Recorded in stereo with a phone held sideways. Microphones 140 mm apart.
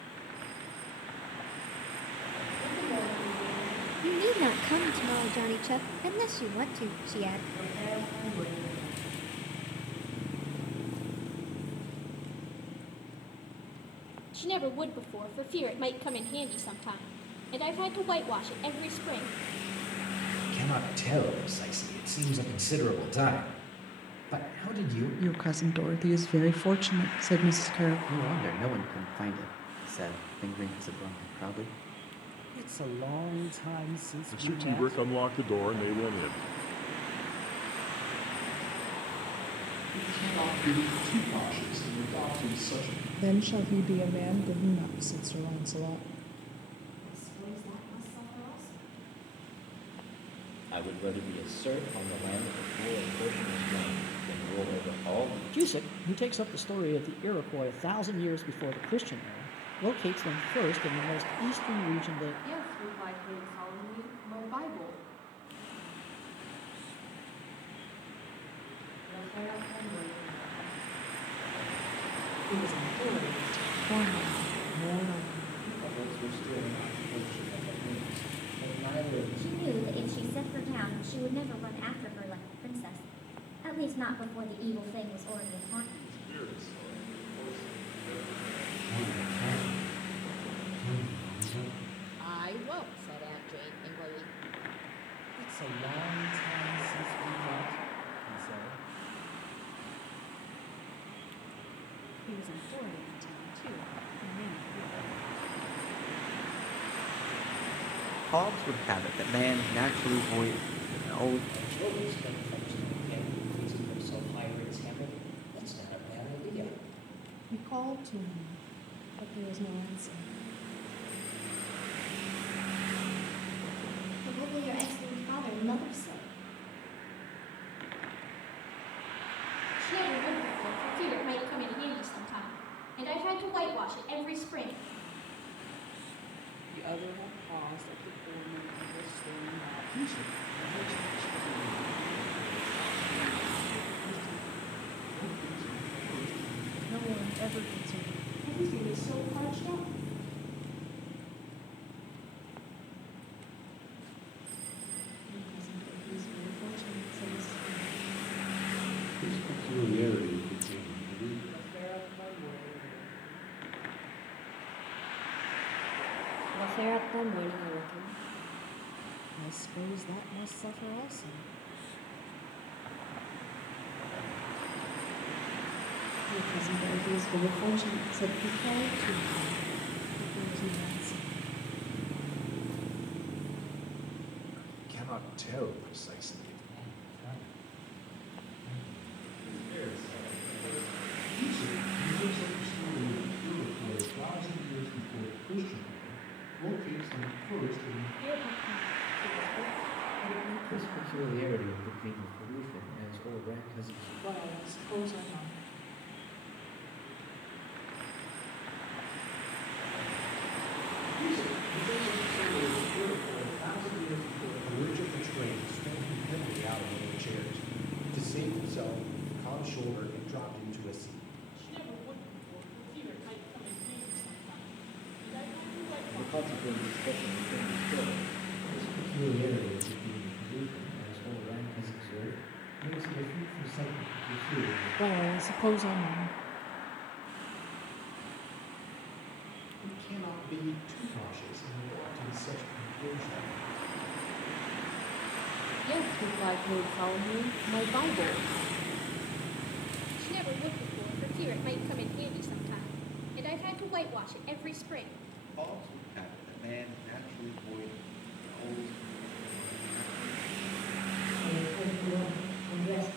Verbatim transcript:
You need not come tomorrow, Johnny Chuck, unless you want to, she added. She never would before, for fear it might come in handy sometime. And I've had to whitewash it every spring. I cannot tell precisely. It seems a considerable time. But how did you... Your cousin Dorothy is very fortunate, said Missus Carroll. No wonder no one can find it, he said, fingering his blanket proudly. It's a long time since Mister Tebrick unlocked the door and they went in. Then shall he be a man good enough, said Sir Lancelot. I would rather be a serf on the land of the full and portionless land than rule over all. Cusick, who takes up the story of the Iroquois a thousand years before the Christian era, locates them first in the most eastern region that... Yes, replied Lady Solomon, my Bible. He was a boy, born on, born on. She knew that if she set her down, she would never run after her like a princess. At least not before the evil thing was already upon her. I won't, said Aunt Jane angrily. It's a long time since we met, he said. He was employed in the town, too, and many people. Hobbes would have it that man naturally void and always... Children spend first and feasting himself higher in his hammer. That's not a bad idea. He called to him, but there was no answer. But what will your excellent father and mother say? She never would before, for fear it might come in handy sometime. And I've had to whitewash it every spring. The other one paused at the corner of the stone wall. No one ever considered. Everything is so parched up. His peculiarity became unique. Fair at them waiting, I reckon. I suppose that must suffer also. Your cousin Dorothy is very fortunate, said he called to her, but there was no answer. I cannot tell precisely. This peculiarity of the Queen of Peruvian and his old grandcousins. Well, I suppose I know. The merchant was trained, standing heavily out of one of the chairs. To save himself, caught a shoulder and dropped into a seat. She never would before, for fear it might come in handy sometime. And I don't know what... The consequent discussion between the story. This peculiarity of the Queen of Peruvian and his old grandcousins observed makes it a fruitful subject to pursue. Well, I suppose I know. We cannot be too cautious in adopting such a conclusion. Yes, replied Lord Solomon, my Bible. She never would before, for fear it might come in handy sometime. And I've had to whitewash it every spring. Hobbes would have it that man naturally void and always... And yes,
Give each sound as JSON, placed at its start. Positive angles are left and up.
{"t": 2.6, "sound": "a woman speaking", "side_deg": 75, "distance_m": 6.0}
{"t": 4.0, "sound": "a woman speaking", "side_deg": -70, "distance_m": 0.5}
{"t": 7.5, "sound": "a woman speaking", "side_deg": 10, "distance_m": 7.5}
{"t": 14.3, "sound": "a woman speaking", "side_deg": 40, "distance_m": 1.1}
{"t": 20.2, "sound": "a man speaking", "side_deg": 80, "distance_m": 3.5}
{"t": 25.2, "sound": "a woman speaking", "side_deg": 0, "distance_m": 0.7}
{"t": 28.1, "sound": "a man speaking", "side_deg": 5, "distance_m": 1.1}
{"t": 32.5, "sound": "a man speaking", "side_deg": -75, "distance_m": 0.7}
{"t": 34.3, "sound": "a man speaking", "side_deg": 30, "distance_m": 0.6}
{"t": 39.9, "sound": "a man speaking", "side_deg": 85, "distance_m": 6.5}
{"t": 43.2, "sound": "a woman speaking", "side_deg": -65, "distance_m": 0.8}
{"t": 47.0, "sound": "a woman speaking", "side_deg": 55, "distance_m": 10.0}
{"t": 50.7, "sound": "a man speaking", "side_deg": 55, "distance_m": 1.8}
{"t": 55.5, "sound": "a man speaking", "side_deg": 45, "distance_m": 0.6}
{"t": 62.4, "sound": "a woman speaking", "side_deg": -5, "distance_m": 3.0}
{"t": 69.1, "sound": "a woman speaking", "side_deg": 30, "distance_m": 7.5}
{"t": 72.5, "sound": "a woman speaking", "side_deg": 40, "distance_m": 3.5}
{"t": 73.9, "sound": "a woman speaking", "side_deg": 5, "distance_m": 1.4}
{"t": 75.7, "sound": "a man speaking", "side_deg": 70, "distance_m": 3.5}
{"t": 79.4, "sound": "a woman speaking", "side_deg": 15, "distance_m": 3.0}
{"t": 85.9, "sound": "a man speaking", "side_deg": 60, "distance_m": 3.0}
{"t": 88.9, "sound": "a man speaking", "side_deg": 50, "distance_m": 9.5}
{"t": 92.2, "sound": "a woman speaking", "side_deg": -35, "distance_m": 1.0}
{"t": 95.4, "sound": "a man speaking", "side_deg": -60, "distance_m": 1.7}
{"t": 102.3, "sound": "a woman speaking", "side_deg": 60, "distance_m": 1.5}
{"t": 108.3, "sound": "a man speaking", "side_deg": 20, "distance_m": 0.6}
{"t": 111.5, "sound": "a man speaking", "side_deg": 65, "distance_m": 6.5}
{"t": 117.5, "sound": "a woman speaking", "side_deg": -50, "distance_m": 1.5}
{"t": 124.2, "sound": "a woman speaking", "side_deg": 65, "distance_m": 3.5}
{"t": 129.8, "sound": "a woman speaking", "side_deg": 65, "distance_m": 8.5}
{"t": 136.7, "sound": "a woman speaking", "side_deg": -70, "distance_m": 1.3}
{"t": 139.9, "sound": "a man speaking", "side_deg": 30, "distance_m": 3.0}
{"t": 146.9, "sound": "a woman speaking", "side_deg": -20, "distance_m": 2.0}
{"t": 148.4, "sound": "a woman speaking", "side_deg": 50, "distance_m": 9.0}
{"t": 155.3, "sound": "a woman speaking", "side_deg": 25, "distance_m": 3.0}
{"t": 159.2, "sound": "a man speaking", "side_deg": 40, "distance_m": 3.5}
{"t": 161.4, "sound": "a woman speaking", "side_deg": 80, "distance_m": 3.5}
{"t": 166.5, "sound": "a woman speaking", "side_deg": -50, "distance_m": 1.5}
{"t": 169.4, "sound": "a woman speaking", "side_deg": 75, "distance_m": 0.7}
{"t": 176.3, "sound": "a woman speaking", "side_deg": 40, "distance_m": 3.0}
{"t": 178.4, "sound": "a woman speaking", "side_deg": 80, "distance_m": 2.5}
{"t": 184.6, "sound": "a man speaking", "side_deg": 30, "distance_m": 2.5}
{"t": 186.7, "sound": "a man speaking", "side_deg": 15, "distance_m": 8.0}
{"t": 189.4, "sound": "a man speaking", "side_deg": 55, "distance_m": 5.5}
{"t": 191.3, "sound": "a man speaking", "side_deg": 45, "distance_m": 4.5}
{"t": 198.2, "sound": "a woman speaking", "side_deg": -15, "distance_m": 2.5}
{"t": 200.7, "sound": "a man speaking", "side_deg": 80, "distance_m": 2.5}
{"t": 204.2, "sound": "a woman speaking", "side_deg": 30, "distance_m": 5.0}
{"t": 211.2, "sound": "a man speaking", "side_deg": 35, "distance_m": 4.5}
{"t": 214.7, "sound": "a man speaking", "side_deg": 75, "distance_m": 5.0}
{"t": 221.6, "sound": "a woman speaking", "side_deg": 40, "distance_m": 7.0}
{"t": 226.1, "sound": "a man speaking", "side_deg": 55, "distance_m": 1.8}
{"t": 228.7, "sound": "a man speaking", "side_deg": 45, "distance_m": 8.0}
{"t": 235.0, "sound": "a woman speaking", "side_deg": 45, "distance_m": 0.6}
{"t": 239.8, "sound": "a man speaking", "side_deg": 55, "distance_m": 6.0}
{"t": 245.9, "sound": "a woman speaking", "side_deg": 35, "distance_m": 1.3}
{"t": 250.2, "sound": "a woman speaking", "side_deg": -75, "distance_m": 1.5}
{"t": 255.6, "sound": "a man speaking", "side_deg": 80, "distance_m": 3.5}
{"t": 261.4, "sound": "a woman speaking", "side_deg": 40, "distance_m": 6.0}